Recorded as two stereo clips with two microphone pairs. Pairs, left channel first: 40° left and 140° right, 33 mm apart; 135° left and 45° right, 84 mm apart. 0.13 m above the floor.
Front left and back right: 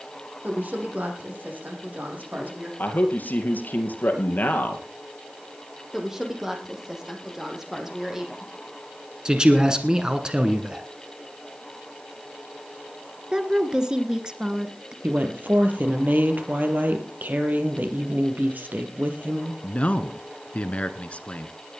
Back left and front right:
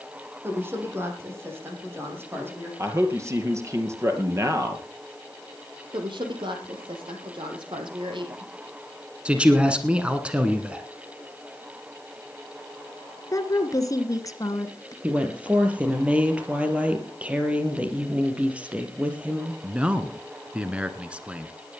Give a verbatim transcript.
But we'd still be glad to assist Uncle John as far as we're I hope you see whose king's threatened now. But we shall be glad to assist Uncle John as far as we are able. Since you ask me, I'll tell you that. Several busy weeks followed. He went forth in a May twilight, carrying the evening beefsteak with him. No, the American explained.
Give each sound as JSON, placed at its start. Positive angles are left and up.
{"t": 0.4, "sound": "a woman speaking", "azimuth_deg": -110, "distance_m": 6.5}
{"t": 2.8, "sound": "a man speaking", "azimuth_deg": 10, "distance_m": 3.0}
{"t": 5.9, "sound": "a woman speaking", "azimuth_deg": -65, "distance_m": 4.5}
{"t": 9.2, "sound": "a man speaking", "azimuth_deg": -110, "distance_m": 1.6}
{"t": 13.3, "sound": "a woman speaking", "azimuth_deg": 160, "distance_m": 1.9}
{"t": 15.0, "sound": "a woman speaking", "azimuth_deg": -120, "distance_m": 3.5}
{"t": 19.6, "sound": "a man speaking", "azimuth_deg": 20, "distance_m": 1.4}